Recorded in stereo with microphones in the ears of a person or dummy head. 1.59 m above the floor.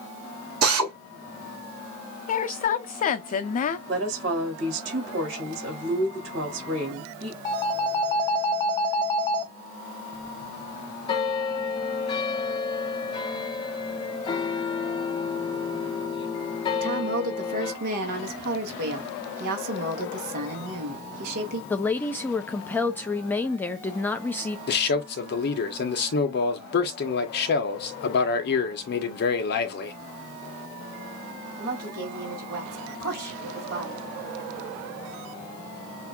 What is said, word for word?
There's some sense in that. Let us follow these two portions of Louis the twelfth's reign. E Tom molded the first man on his potter's wheel. He also molded the sun and moon. He shaped the... The ladies who were compelled to remain there did not receive... The shouts of the leaders and the snowballs bursting like shells about our ears made it very lively. The monkey gave the image a wax push with his body.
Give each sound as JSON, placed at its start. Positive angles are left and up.
{"t": 0.6, "sound": "a drill", "side_deg": -50, "distance_m": 3.5}
{"t": 2.3, "sound": "a woman speaking", "side_deg": 40, "distance_m": 0.8}
{"t": 3.9, "sound": "a woman speaking", "side_deg": -60, "distance_m": 3.5}
{"t": 7.5, "sound": "a phone ringing", "side_deg": 20, "distance_m": 0.5}
{"t": 10.1, "sound": "a bell", "side_deg": 30, "distance_m": 1.4}
{"t": 16.7, "sound": "a woman speaking", "side_deg": -55, "distance_m": 1.9}
{"t": 21.7, "sound": "a woman speaking", "side_deg": 5, "distance_m": 0.6}
{"t": 24.7, "sound": "a man speaking", "side_deg": 60, "distance_m": 1.5}
{"t": 31.6, "sound": "a woman speaking", "side_deg": -55, "distance_m": 3.0}